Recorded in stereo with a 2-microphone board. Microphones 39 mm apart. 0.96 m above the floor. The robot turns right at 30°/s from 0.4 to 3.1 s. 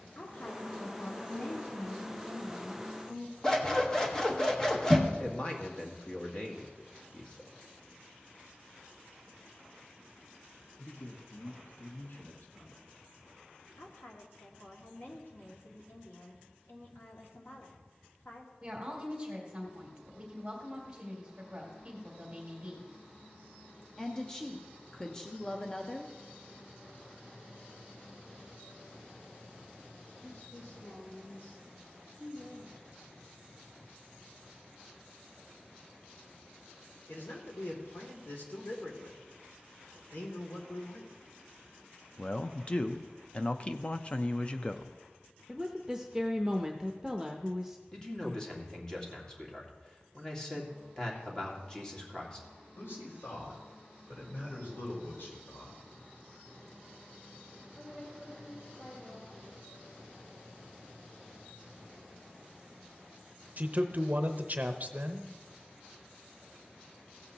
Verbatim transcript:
It might have been preordained, he said. What do you think of the ancient Expo? Our pilots therefore had many canoes in the Indian in the Isle of Shambhala. Five We are all immature at some point, but we can welcome opportunities for growth, painful though they may be. And did she? Could she love another? Just this once. Yeah. It is not that we have planned this deliberately, but they know what we want. Well, do, and I'll keep watch on you as you go. It was at this very moment that Bella, who was. Did you notice anything just now, sweetheart? When I said that about Jesus Christ? Lucy thought, but it matters little what she thought. Oh, it was quite well. She took to one of the chaps then?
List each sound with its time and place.
0.1 s a woman speaking: 55° left, 1.5 m; by 3.3 s 135° left, 1.5 m
3.4 s scissors: 15° left (ahead or behind), 1.1 m
5.2 s a man speaking: 25° left (ahead or behind), 1.6 m
10.8 s a man speaking: 60° left (ahead or behind), 1.2 m
13.8 s a woman speaking: 65° left (ahead or behind), 2 m
18.6 s a woman speaking: 20° right (ahead or behind), 2.5 m
24.0 s a woman speaking: 15° left (ahead or behind), 0.8 m
30.2 s a woman speaking: 70° left (ahead or behind), 4 m
37.1 s a man speaking: 65° left (ahead or behind), 2.5 m
42.2 s a man speaking: 30° left (ahead or behind), 0.5 m
45.5 s a woman speaking: 10° right (ahead or behind), 0.6 m
47.9 s a man speaking: 15° left (ahead or behind), 1.9 m
52.8 s a man speaking: 80° left, 4 m
57.8 s a woman speaking: 80° left, 4 m
63.6 s a man speaking: 45° right (ahead or behind), 0.7 m